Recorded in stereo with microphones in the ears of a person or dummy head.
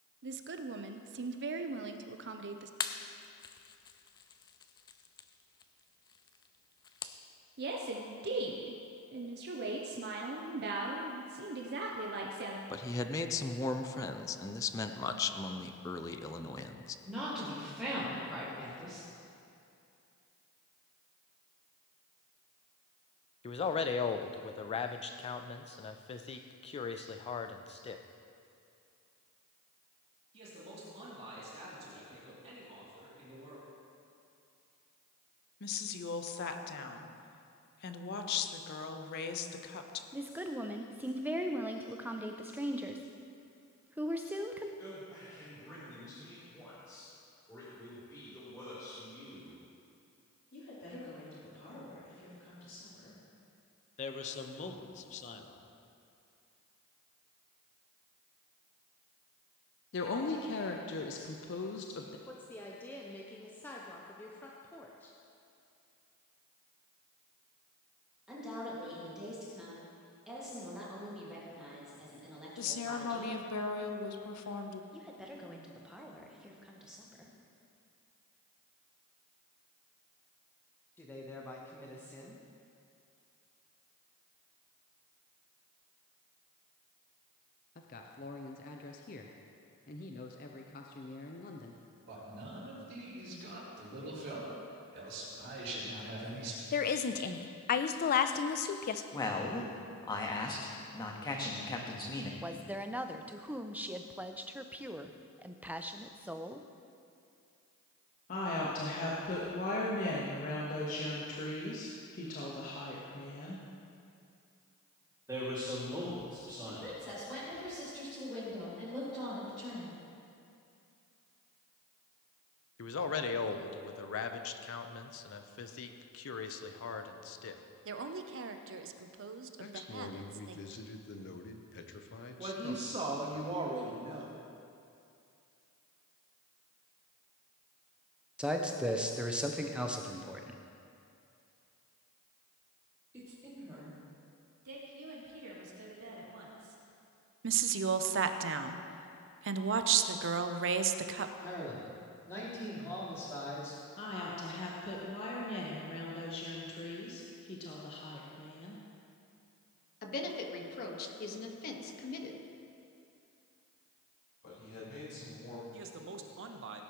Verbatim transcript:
This good woman seemed very willing to accommodate this. Yes, indeed. And Mister Wade smiled and bowed and seemed exactly like Santa. But he had made some warm friends, and this meant much among the early Illinoisans. Not to be found, cried Mathis. He was already old, with a ravaged countenance and a physique curiously hard and stiff. He has the most unbiased attitude, I think, of any author in the world. Missus Yule sat down and watched the girl raise the cup. This good woman seemed very willing to accommodate the strangers, who were soon com- Go back and bring them to me at once, or it will be the worse for you. You had better go into the parlor if you have come to supper. There were some moments of silence. Their only character is composed of... What's the idea in making a sidewalk of your front porch? Undoubtedly, in the days to come, Edison will not only be recognized as an intellectual... The ceremony of burial was performed... You had better go into the parlor if you have come to supper. Do they thereby commit a sin? I've got Florian's address here, and he knows every costumier in London. But none of these got the little fellow, else I should not have any... There isn't any. I used the last in the soup yesterday. Well, I asked, not catching the captain's meaning. Was there another to whom she had pledged her pure and passionate soul? I ought to have put wire netting around those young trees, he told the hired man. There were some moments of silence. The princess went with her sisters to the window and looked on at the tournament. He was already old, with a ravaged countenance and a physique curiously hard and stiff. Their only character is composed of Next the habits they... Next morning we visited the noted petrified... What you saw, you already know. Besides this, there is something else of importance. It's in her. Dick, you and Peter must go to bed at once. Missus Yule sat down and watched the girl raise the cup. Ireland, nineteen homicides. I ought to have put wire netting around those young trees, he told the hired man. A benefit reproach is an offense committed. But he had made some more... He has the most unbiased...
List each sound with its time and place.
0.2 s a woman speaking: 55° right (ahead or behind), 0.7 m
2.8 s a pop: 30° left (ahead or behind), 0.6 m
7.6 s a woman speaking: 50° right (ahead or behind), 0.8 m
12.7 s a man speaking: 15° left (ahead or behind), 0.5 m
17.1 s a woman speaking: centre (ahead or behind), 2 m
23.4 s a man speaking: 30° left (ahead or behind), 0.6 m
30.3 s a man speaking: 30° right (ahead or behind), 3 m
35.6 s a woman speaking: 55° left (ahead or behind), 1.1 m
40.1 s a woman speaking: 10° right (ahead or behind), 0.5 m
44.8 s a man speaking: 15° left (ahead or behind), 3.5 m
50.5 s a woman speaking: 55° left (ahead or behind), 3.5 m
54.0 s a man speaking: 40° left (ahead or behind), 1.1 m
59.9 s a woman speaking: 55° left (ahead or behind), 0.7 m
62.3 s a woman speaking: 10° left (ahead or behind), 0.7 m
68.3 s a woman speaking: 5° right (ahead or behind), 2 m
72.6 s a woman speaking: 85° left, 0.9 m
74.9 s a woman speaking: 5° right (ahead or behind), 1.4 m
81.0 s a man speaking: 15° left (ahead or behind), 1.0 m
87.8 s a man speaking: 40° left (ahead or behind), 0.7 m
92.1 s a man speaking: 55° right (ahead or behind), 4 m
96.7 s a woman speaking: 45° left (ahead or behind), 0.6 m
99.1 s a man speaking: 20° left (ahead or behind), 1.4 m
102.4 s a woman speaking: 5° right (ahead or behind), 0.5 m
108.3 s a woman speaking: 45° left (ahead or behind), 1.3 m
115.3 s a man speaking: 15° right (ahead or behind), 2.5 m
116.6 s a woman speaking: centre (ahead or behind), 4.5 m
122.8 s a man speaking: 65° left (ahead or behind), 0.8 m
127.8 s a woman speaking: 65° right (ahead or behind), 0.8 m
129.6 s a man speaking: 55° left (ahead or behind), 0.9 m
132.4 s a woman speaking: 30° right (ahead or behind), 1.4 m
138.4 s a man speaking: 5° right (ahead or behind), 0.8 m
143.1 s a woman speaking: 15° right (ahead or behind), 2.5 m
144.7 s a woman speaking: 80° right, 3 m
147.4 s a woman speaking: 60° right (ahead or behind), 0.7 m
151.4 s a man speaking: 15° left (ahead or behind), 4 m
154.0 s a woman speaking: 30° left (ahead or behind), 1.3 m
160.0 s a woman speaking: 50° left (ahead or behind), 1.5 m
164.4 s a man speaking: 55° left (ahead or behind), 5 m
165.7 s a man speaking: 65° right (ahead or behind), 1.0 m